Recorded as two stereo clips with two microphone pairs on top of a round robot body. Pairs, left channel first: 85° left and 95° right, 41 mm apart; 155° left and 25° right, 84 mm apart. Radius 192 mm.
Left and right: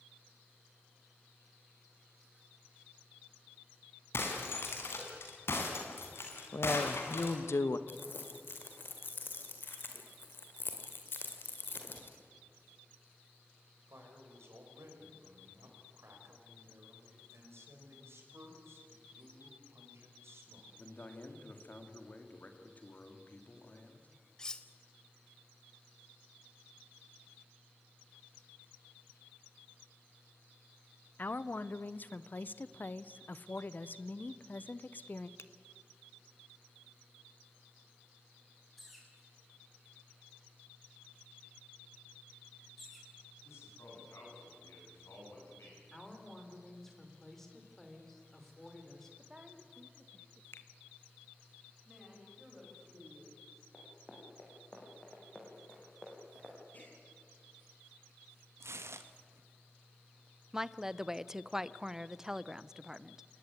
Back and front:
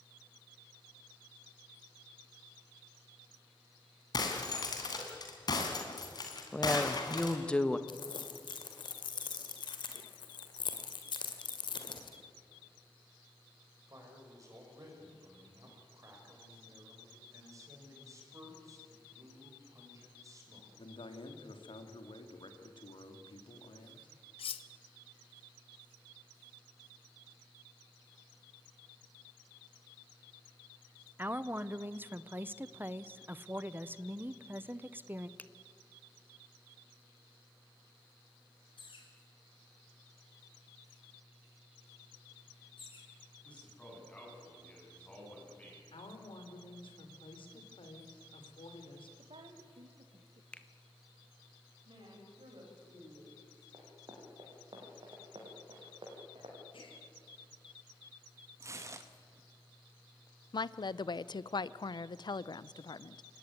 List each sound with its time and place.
4.1 s breaking glass: 110° left, 3 m
6.5 s a woman speaking: 75° left, 1.2 m
7.9 s crumpling: 120° left, 2 m
13.9 s a man speaking: 80° right, 5 m
20.8 s a man speaking: 135° left, 2.5 m
24.4 s cutlery clinking: 160° left, 0.8 m
31.2 s a woman speaking: 45° left, 0.9 m
35.4 s a finger snap: 85° left, 0.5 m
38.8 s a bird: 175° left, 5 m
43.4 s a man speaking: 75° left, 9.5 m
45.9 s a woman speaking: 165° left, 4 m
49.2 s a woman speaking: 25° right, 2.0 m
50.5 s a finger snap: 80° left, 1.3 m
51.9 s a woman speaking: straight ahead, 8.5 m
53.7 s running footsteps: 20° left, 5.5 m; by 56.5 s straight ahead, 6.5 m
56.7 s a gasp: 140° left, 4.5 m
58.6 s tearing paper: 80° right, 0.8 m
60.5 s a woman speaking: 175° right, 0.7 m